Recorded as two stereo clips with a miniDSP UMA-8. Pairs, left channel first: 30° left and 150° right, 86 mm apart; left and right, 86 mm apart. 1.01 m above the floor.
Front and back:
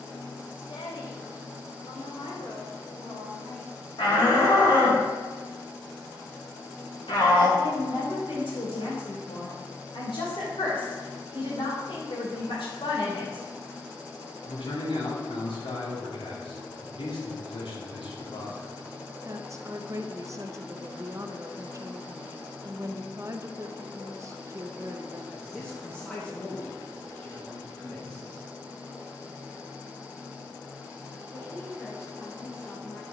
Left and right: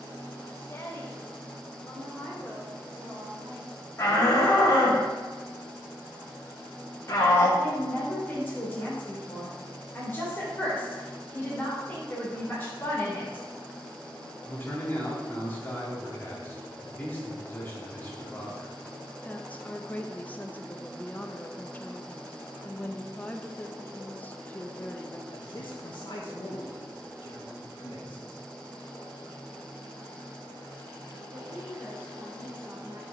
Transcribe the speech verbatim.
He had never been to a dance before, and just at first, he did not think there would be much fun in it. Returning out found the sky overcast, peace in position of his Chicago. Cats are greatly sensitive of the honor of their children, and when deprived of their performance, feel very reckless. This precise moment.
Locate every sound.
0.6 s a woman speaking: 35° left, 1.7 m; by 3.7 s 10° left, 5 m
4.0 s a shout: 35° left, 2.5 m
7.6 s a woman speaking: 25° left, 3 m
14.5 s a man speaking: 25° left, 2 m
19.2 s a woman speaking: 160° left, 0.6 m
25.3 s a man speaking: 105° left, 1.2 m
31.3 s a woman speaking: 30° right, 2.5 m